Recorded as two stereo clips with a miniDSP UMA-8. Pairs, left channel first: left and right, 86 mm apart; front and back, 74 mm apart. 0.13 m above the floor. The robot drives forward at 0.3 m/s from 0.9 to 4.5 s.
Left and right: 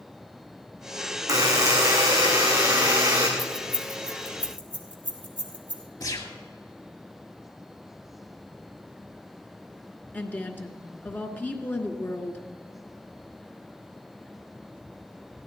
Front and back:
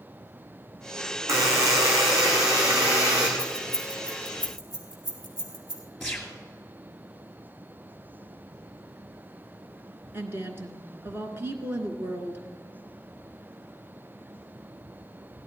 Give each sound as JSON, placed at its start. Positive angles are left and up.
{"t": 1.3, "sound": "a buzzer", "azimuth_deg": -135, "distance_m": 3.0}
{"t": 3.4, "sound": "keys jangling", "azimuth_deg": 160, "distance_m": 2.5}
{"t": 6.0, "sound": "a gunshot", "azimuth_deg": 85, "distance_m": 2.0}
{"t": 10.1, "sound": "a woman speaking", "azimuth_deg": 145, "distance_m": 1.4}